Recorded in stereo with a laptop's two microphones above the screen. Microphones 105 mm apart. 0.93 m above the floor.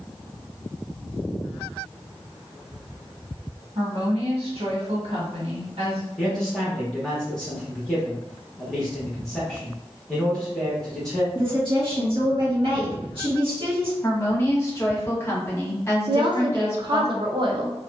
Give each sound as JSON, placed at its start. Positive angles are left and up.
{"t": 3.8, "sound": "a woman speaking", "side_deg": -70, "distance_m": 1.4}
{"t": 6.2, "sound": "a man speaking", "side_deg": 5, "distance_m": 0.9}
{"t": 11.3, "sound": "a woman speaking", "side_deg": -55, "distance_m": 1.6}
{"t": 14.0, "sound": "a woman speaking", "side_deg": 25, "distance_m": 0.7}
{"t": 16.1, "sound": "a woman speaking", "side_deg": -50, "distance_m": 0.5}